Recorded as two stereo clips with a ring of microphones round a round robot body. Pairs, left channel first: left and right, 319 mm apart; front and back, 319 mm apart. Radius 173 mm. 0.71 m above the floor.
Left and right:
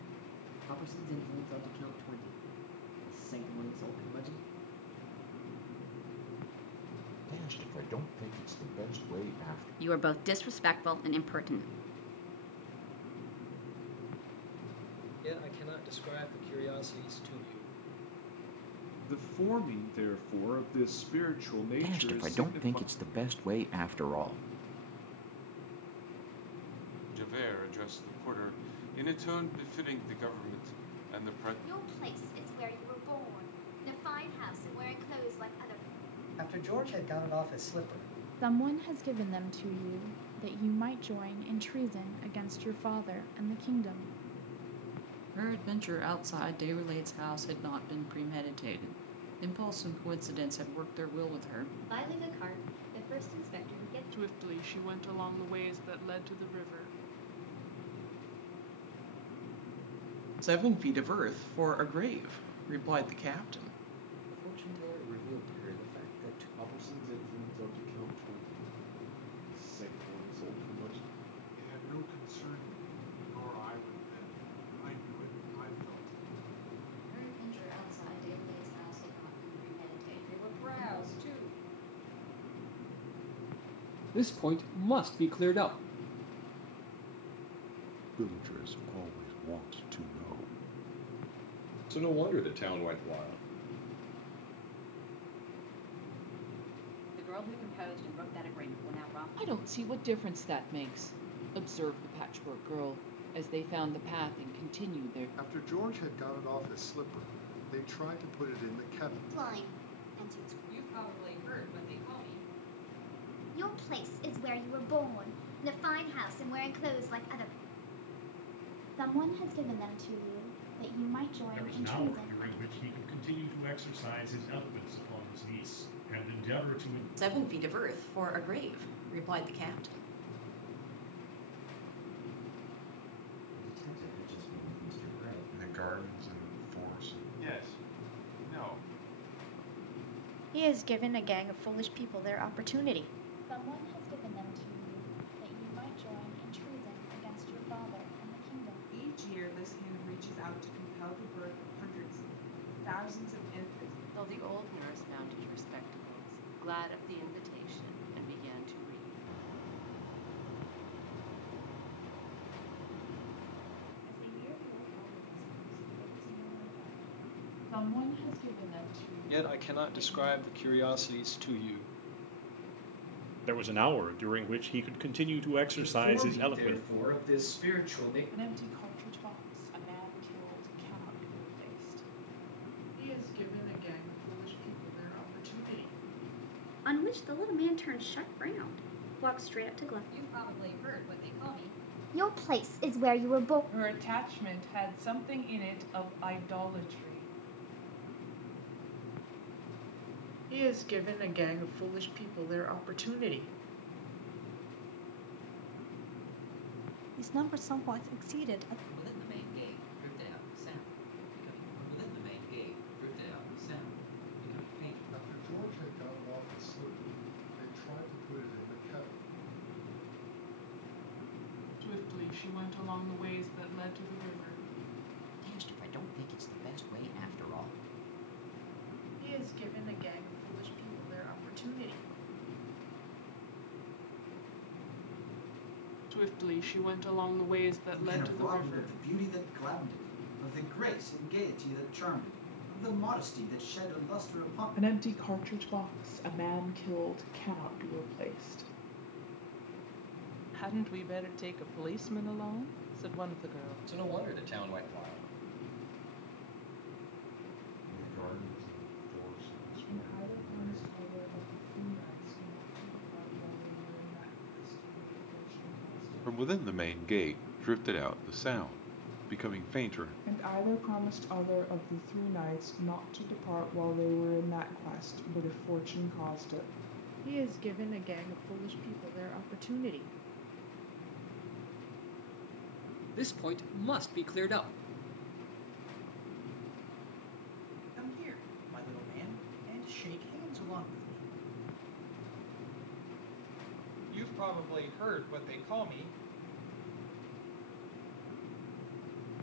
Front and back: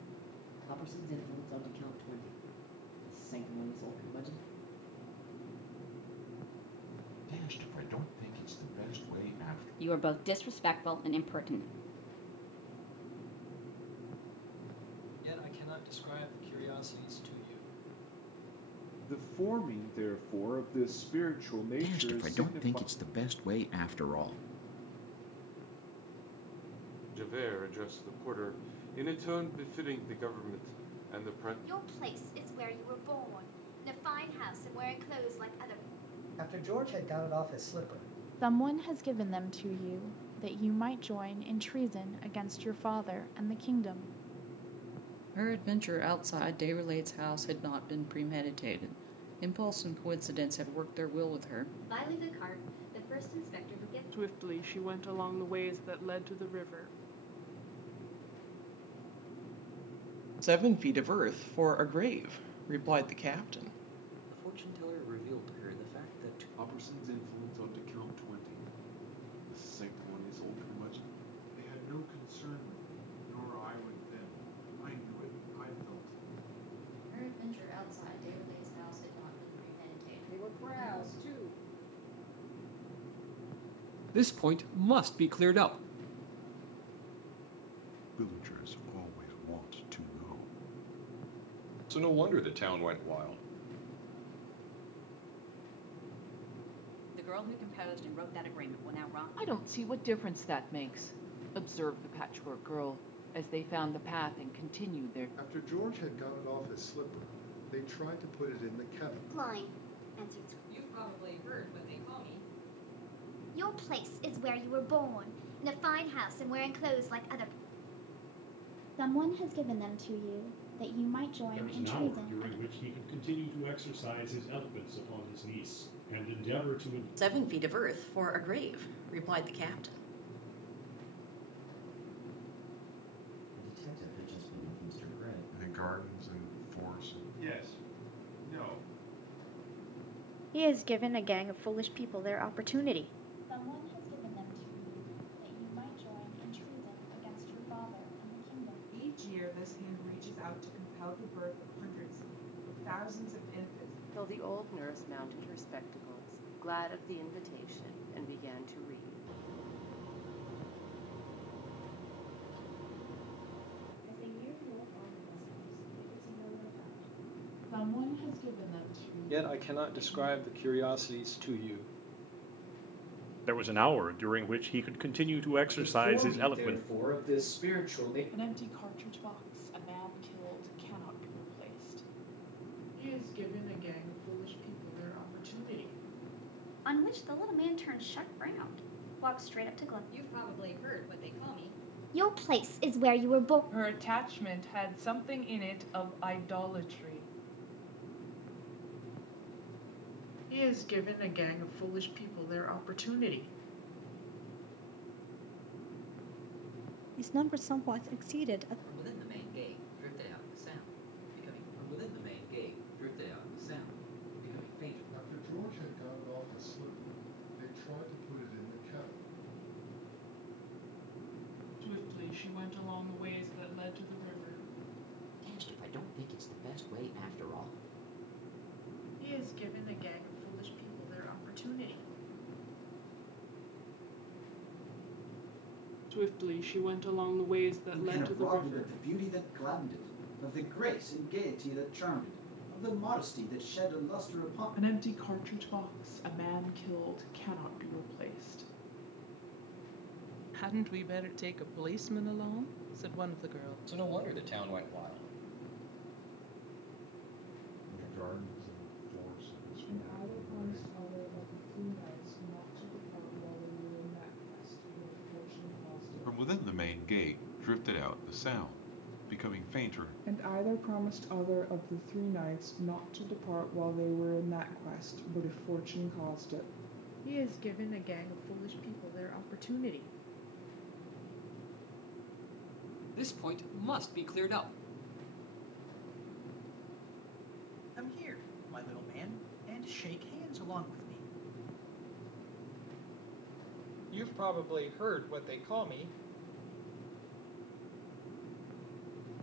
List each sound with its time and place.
0.7 s a man speaking: 55° left, 1.7 m
7.3 s a man speaking: 15° left, 2 m
9.8 s a woman speaking: 65° left, 0.7 m
15.2 s a man speaking: 35° left, 2 m
19.1 s a man speaking: 80° left, 0.9 m
21.8 s a man speaking: 10° right, 0.7 m
27.2 s a man speaking: 95° left, 1.5 m
31.6 s a woman speaking: 135° left, 2 m
36.4 s a man speaking: 100° left, 3 m
38.4 s a woman speaking: 95° right, 0.6 m
45.4 s a woman speaking: 125° right, 1.1 m
51.8 s a woman speaking: 50° right, 3 m
54.1 s a woman speaking: 100° right, 0.8 m
60.4 s a woman speaking: 125° right, 1.1 m
64.3 s a man speaking: 145° right, 2 m
66.6 s a man speaking: 150° right, 2 m
71.5 s a man speaking: 85° left, 8.5 m
77.1 s a woman speaking: 115° left, 4 m
80.2 s a woman speaking: 80° left, 1.7 m
84.1 s a man speaking: 165° left, 0.6 m
88.2 s a man speaking: 15° right, 1.0 m
91.9 s a man speaking: 150° left, 1.7 m
97.1 s a woman speaking: straight behind, 1.2 m
99.4 s a woman speaking: 75° right, 0.8 m
105.4 s a man speaking: 60° left, 1.7 m
109.3 s a woman speaking: 85° right, 2.5 m
110.7 s a woman speaking: 105° left, 7 m
113.5 s a woman speaking: 140° left, 1.5 m
119.0 s a woman speaking: 110° right, 1.6 m
121.5 s a man speaking: 75° left, 10 m
127.2 s a woman speaking: 130° right, 2.5 m
133.6 s a man speaking: 105° left, 6.5 m
135.5 s a man speaking: 35° right, 4 m
137.4 s a man speaking: 115° left, 6 m
140.5 s a woman speaking: 95° right, 1.1 m
143.5 s a woman speaking: straight ahead, 3 m
148.9 s a woman speaking: 95° left, 5.5 m
154.2 s a woman speaking: 80° right, 1.7 m
159.3 s a microwave: 105° left, 1.9 m
164.0 s a woman speaking: 100° left, 7.5 m
167.7 s a woman speaking: 80° left, 7.5 m
169.3 s a man speaking: 100° left, 1.3 m
173.5 s a man speaking: 105° right, 0.9 m
175.8 s a man speaking: 80° left, 9.5 m
178.3 s a woman speaking: 75° right, 4 m
183.0 s a woman speaking: 105° left, 7 m
186.8 s a woman speaking: 35° left, 1.9 m
190.1 s a woman speaking: 65° right, 6 m
192.1 s a woman speaking: 155° right, 0.6 m
193.7 s a woman speaking: 90° right, 4.5 m
200.5 s a woman speaking: 45° right, 2.5 m
207.2 s a woman speaking: 115° right, 0.8 m
208.9 s a man speaking: 125° left, 3 m
211.8 s a man speaking: 80° left, 9 m
215.1 s a man speaking: 105° left, 9 m
221.8 s a woman speaking: 70° left, 5.5 m
225.4 s a man speaking: 105° left, 2 m
229.2 s a woman speaking: 50° right, 4.5 m
236.1 s a woman speaking: 110° left, 1.2 m
237.9 s a man speaking: 80° left, 7.5 m
244.8 s a woman speaking: 35° left, 1.0 m
250.5 s a woman speaking: 175° left, 0.7 m
253.9 s a man speaking: 105° right, 5.5 m
257.9 s a man speaking: 105° left, 10 m
259.9 s a woman speaking: 110° left, 8 m
266.2 s a man speaking: 5° left, 1.1 m
270.3 s a woman speaking: 115° left, 0.9 m
277.2 s a woman speaking: 40° right, 0.9 m
283.2 s a man speaking: 40° left, 1.1 m
288.0 s a man speaking: 90° right, 4.5 m
294.1 s a woman speaking: 105° right, 3.5 m